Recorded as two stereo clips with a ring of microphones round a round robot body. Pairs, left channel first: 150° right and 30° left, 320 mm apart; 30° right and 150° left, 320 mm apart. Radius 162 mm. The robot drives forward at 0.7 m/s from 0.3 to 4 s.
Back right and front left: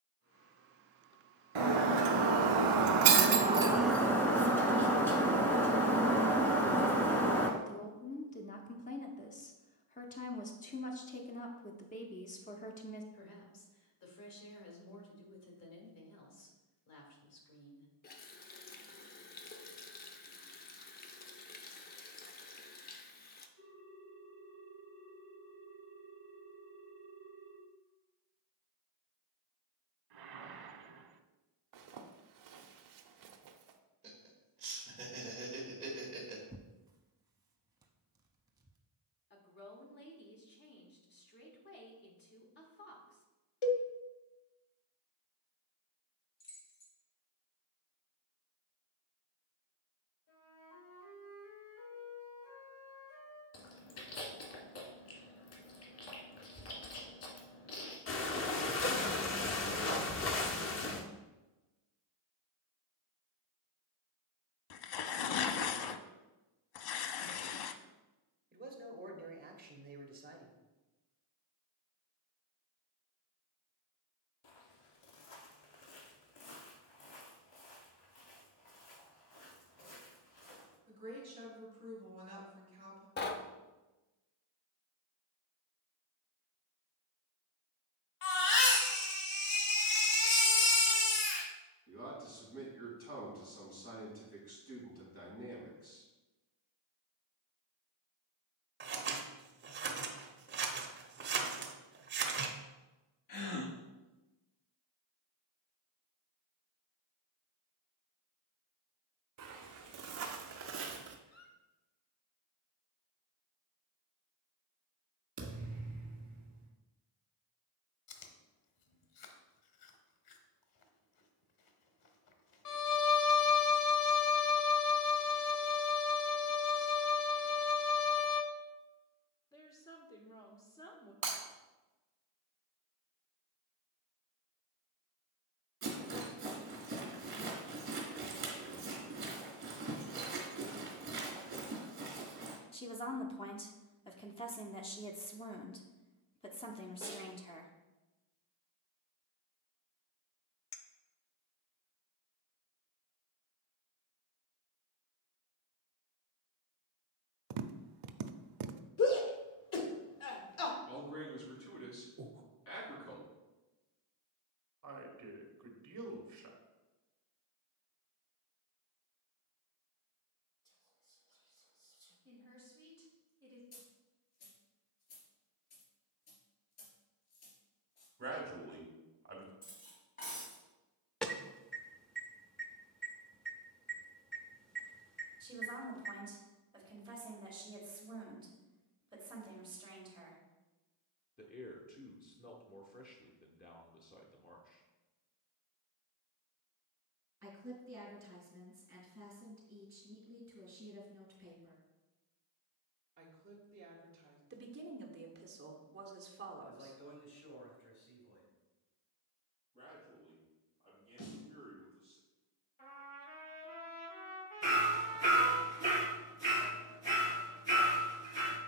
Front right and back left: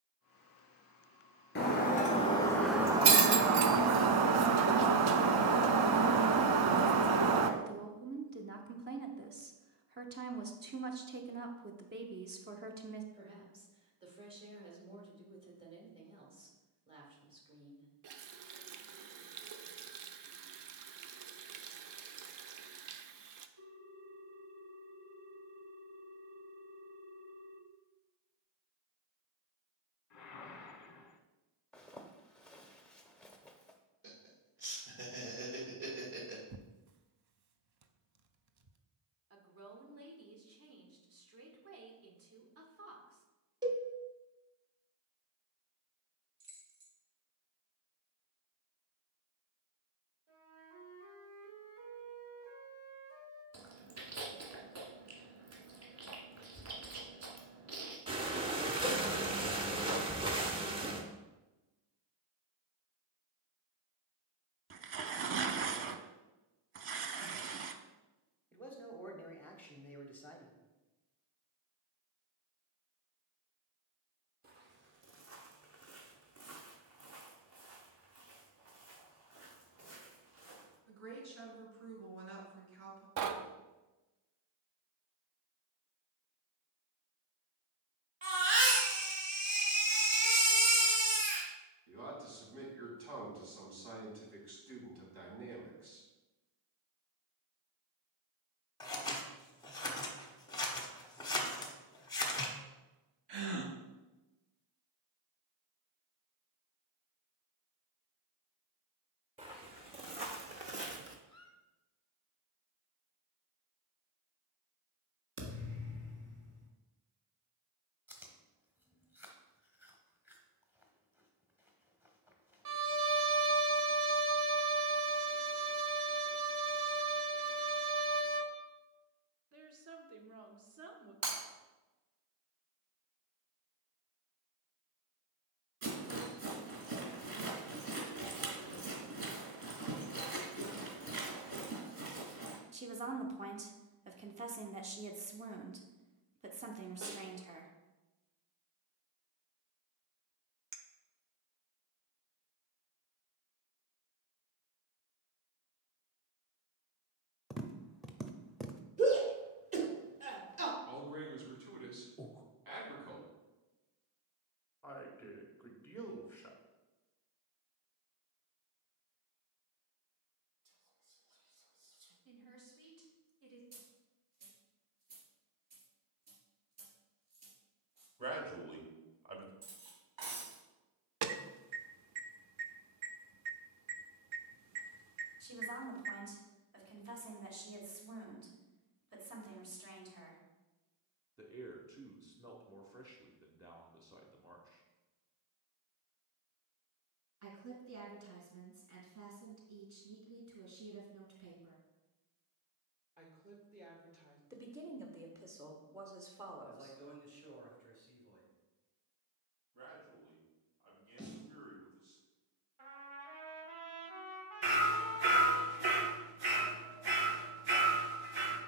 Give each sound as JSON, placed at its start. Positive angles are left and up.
{"t": 1.6, "sound": "breaking glass", "azimuth_deg": 30, "distance_m": 1.4}
{"t": 7.6, "sound": "a woman speaking", "azimuth_deg": 165, "distance_m": 0.8}
{"t": 13.1, "sound": "a woman speaking", "azimuth_deg": -140, "distance_m": 1.9}
{"t": 18.0, "sound": "a running tap", "azimuth_deg": 150, "distance_m": 0.6}
{"t": 23.6, "sound": "a ringtone", "azimuth_deg": 165, "distance_m": 4.0}
{"t": 30.1, "sound": "a whoosh", "azimuth_deg": 10, "distance_m": 0.8}
{"t": 31.7, "sound": "a zipper", "azimuth_deg": 55, "distance_m": 0.8}
{"t": 34.0, "sound": "laughter", "azimuth_deg": 100, "distance_m": 1.6}
{"t": 36.5, "sound": "tearing paper", "azimuth_deg": 110, "distance_m": 0.7}
{"t": 39.3, "sound": "a woman speaking", "azimuth_deg": 165, "distance_m": 1.6}
{"t": 43.6, "sound": "a cowbell", "azimuth_deg": -130, "distance_m": 0.8}
{"t": 46.4, "sound": "keys jangling", "azimuth_deg": 150, "distance_m": 2.0}
{"t": 50.3, "sound": "a flute", "azimuth_deg": 180, "distance_m": 1.9}
{"t": 53.5, "sound": "chewing", "azimuth_deg": -170, "distance_m": 1.9}
{"t": 58.1, "sound": "breathing", "azimuth_deg": -145, "distance_m": 0.9}
{"t": 64.7, "sound": "tearing paper", "azimuth_deg": -155, "distance_m": 0.6}
{"t": 68.5, "sound": "a man speaking", "azimuth_deg": 50, "distance_m": 1.3}
{"t": 74.4, "sound": "footsteps", "azimuth_deg": -150, "distance_m": 1.0}
{"t": 80.9, "sound": "a woman speaking", "azimuth_deg": 100, "distance_m": 3.0}
{"t": 83.2, "sound": "knocking", "azimuth_deg": 155, "distance_m": 0.6}
{"t": 88.2, "sound": "a baby crying", "azimuth_deg": -145, "distance_m": 2.0}
{"t": 91.9, "sound": "a man speaking", "azimuth_deg": 145, "distance_m": 4.0}
{"t": 98.8, "sound": "scissors", "azimuth_deg": 40, "distance_m": 1.1}
{"t": 103.3, "sound": "a gasp", "azimuth_deg": 175, "distance_m": 1.8}
{"t": 109.4, "sound": "footsteps", "azimuth_deg": 75, "distance_m": 1.8}
{"t": 111.3, "sound": "a squeak", "azimuth_deg": -100, "distance_m": 1.0}
{"t": 115.4, "sound": "a thud", "azimuth_deg": 95, "distance_m": 1.8}
{"t": 118.1, "sound": "chewing", "azimuth_deg": -125, "distance_m": 1.0}
{"t": 122.7, "sound": "a violin", "azimuth_deg": -170, "distance_m": 0.8}
{"t": 129.5, "sound": "a woman speaking", "azimuth_deg": 135, "distance_m": 1.1}
{"t": 131.2, "sound": "breaking glass", "azimuth_deg": 100, "distance_m": 1.9}
{"t": 135.8, "sound": "a rattle", "azimuth_deg": 90, "distance_m": 2.5}
{"t": 142.7, "sound": "a woman speaking", "azimuth_deg": 170, "distance_m": 0.9}
{"t": 147.0, "sound": "a snare drum", "azimuth_deg": 110, "distance_m": 2.0}
{"t": 150.7, "sound": "a clink", "azimuth_deg": -170, "distance_m": 0.8}
{"t": 157.5, "sound": "tapping", "azimuth_deg": 60, "distance_m": 0.5}
{"t": 159.0, "sound": "a shout", "azimuth_deg": -150, "distance_m": 1.7}
{"t": 160.8, "sound": "a man speaking", "azimuth_deg": 160, "distance_m": 3.5}
{"t": 162.2, "sound": "breathing", "azimuth_deg": 50, "distance_m": 1.0}
{"t": 164.8, "sound": "a man speaking", "azimuth_deg": 50, "distance_m": 1.6}
{"t": 170.7, "sound": "whispering", "azimuth_deg": 130, "distance_m": 2.5}
{"t": 172.2, "sound": "a woman speaking", "azimuth_deg": 130, "distance_m": 3.5}
{"t": 173.7, "sound": "a dropped coin", "azimuth_deg": -165, "distance_m": 3.0}
{"t": 178.2, "sound": "a man speaking", "azimuth_deg": 90, "distance_m": 2.0}
{"t": 179.6, "sound": "cutlery clinking", "azimuth_deg": 145, "distance_m": 2.5}
{"t": 181.2, "sound": "an alarm", "azimuth_deg": 120, "distance_m": 0.7}
{"t": 185.4, "sound": "a woman speaking", "azimuth_deg": 105, "distance_m": 2.5}
{"t": 191.4, "sound": "a man speaking", "azimuth_deg": -145, "distance_m": 1.0}
{"t": 197.4, "sound": "a woman speaking", "azimuth_deg": 110, "distance_m": 4.0}
{"t": 203.2, "sound": "a woman speaking", "azimuth_deg": 85, "distance_m": 1.6}
{"t": 204.5, "sound": "a woman speaking", "azimuth_deg": 70, "distance_m": 1.2}
{"t": 206.7, "sound": "a man speaking", "azimuth_deg": -150, "distance_m": 3.5}
{"t": 209.7, "sound": "a man speaking", "azimuth_deg": 140, "distance_m": 3.0}
{"t": 211.2, "sound": "a snare drum", "azimuth_deg": -125, "distance_m": 2.5}
{"t": 212.8, "sound": "a trumpet", "azimuth_deg": 145, "distance_m": 2.5}
{"t": 214.6, "sound": "hammering", "azimuth_deg": 130, "distance_m": 3.0}